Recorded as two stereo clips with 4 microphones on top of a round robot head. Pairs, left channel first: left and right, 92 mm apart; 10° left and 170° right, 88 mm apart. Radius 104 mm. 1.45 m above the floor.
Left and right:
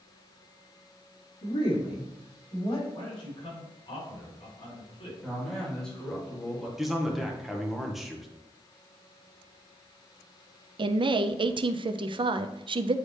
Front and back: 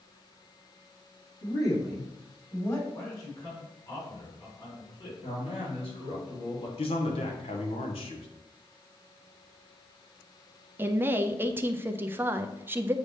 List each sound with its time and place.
1.4 s a woman speaking: 50° left, 2.5 m; by 2.8 s 65° left, 4 m
2.9 s a man speaking: 55° left, 3.5 m
5.2 s a man speaking: 5° left, 3.5 m
6.8 s a man speaking: straight ahead, 1.4 m
10.8 s a woman speaking: 110° right, 0.5 m